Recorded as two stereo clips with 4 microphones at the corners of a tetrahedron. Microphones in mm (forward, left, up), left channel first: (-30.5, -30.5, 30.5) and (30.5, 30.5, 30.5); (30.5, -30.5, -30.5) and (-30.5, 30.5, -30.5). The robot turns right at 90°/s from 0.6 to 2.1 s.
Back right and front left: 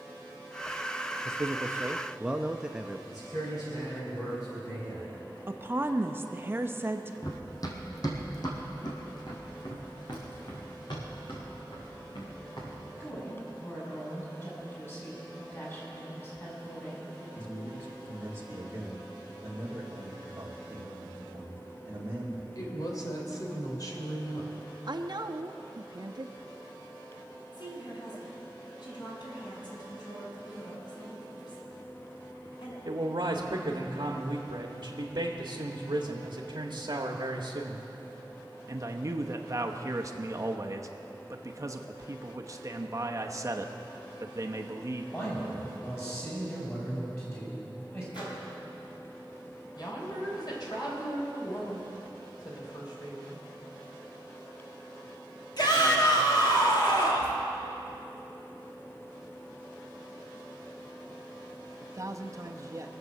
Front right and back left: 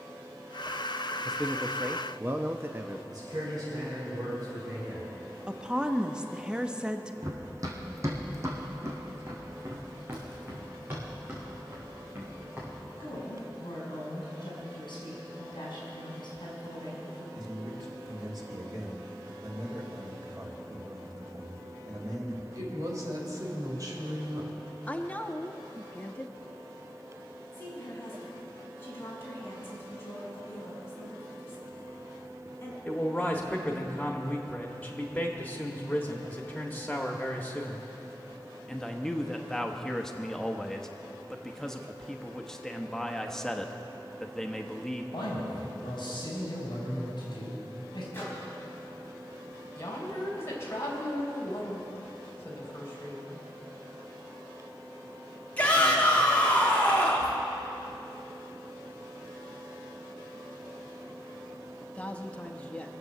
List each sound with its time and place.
1.2 s a man speaking: 40° left, 0.6 m; by 3.0 s 115° left, 0.6 m
3.1 s a man speaking: straight behind, 5 m
5.5 s a woman speaking: 70° left, 0.7 m
7.2 s running footsteps: straight behind, 2.0 m; by 12.7 s 160° right, 5.5 m
13.0 s a woman speaking: 75° right, 6 m
17.4 s a man speaking: 105° left, 2 m
22.6 s a woman speaking: straight behind, 3 m
24.9 s a woman speaking: 25° left, 0.8 m
27.5 s a woman speaking: 105° right, 4.5 m
32.9 s a man speaking: 30° left, 1.2 m
38.7 s a man speaking: 35° left, 0.9 m
45.1 s a man speaking: 80° right, 6 m
48.1 s a microwave: 110° right, 4 m
49.8 s a woman speaking: 105° right, 3 m
55.6 s a shout: 115° right, 1.5 m
61.8 s a man speaking: 20° left, 0.9 m